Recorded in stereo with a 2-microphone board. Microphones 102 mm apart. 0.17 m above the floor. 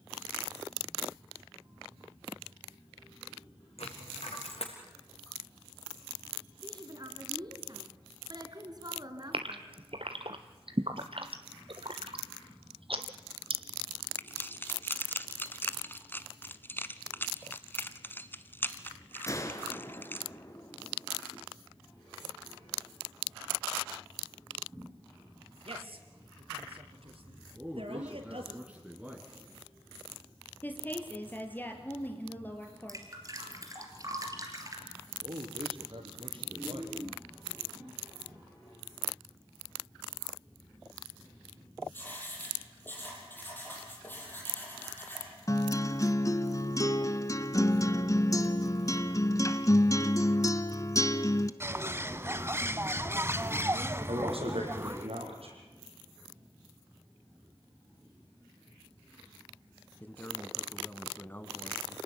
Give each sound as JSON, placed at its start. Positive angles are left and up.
{"t": 3.8, "sound": "a dropped coin", "side_deg": 85, "distance_m": 5.0}
{"t": 6.6, "sound": "a woman speaking", "side_deg": -40, "distance_m": 2.5}
{"t": 9.3, "sound": "a gasp", "side_deg": -60, "distance_m": 1.5}
{"t": 14.2, "sound": "keys jangling", "side_deg": 20, "distance_m": 1.0}
{"t": 19.3, "sound": "a gunshot", "side_deg": 30, "distance_m": 2.5}
{"t": 25.6, "sound": "a man speaking", "side_deg": -65, "distance_m": 4.0}
{"t": 27.6, "sound": "a man speaking", "side_deg": -10, "distance_m": 2.5}
{"t": 30.6, "sound": "a woman speaking", "side_deg": 15, "distance_m": 3.5}
{"t": 32.9, "sound": "dripping", "side_deg": -35, "distance_m": 3.5}
{"t": 35.2, "sound": "a man speaking", "side_deg": -55, "distance_m": 3.5}
{"t": 41.9, "sound": "writing", "side_deg": 20, "distance_m": 6.5}
{"t": 45.5, "sound": "a guitar", "side_deg": 35, "distance_m": 0.9}
{"t": 51.6, "sound": "a bird", "side_deg": -25, "distance_m": 0.8}
{"t": 54.1, "sound": "a man speaking", "side_deg": -70, "distance_m": 8.0}
{"t": 60.0, "sound": "a man speaking", "side_deg": 15, "distance_m": 1.2}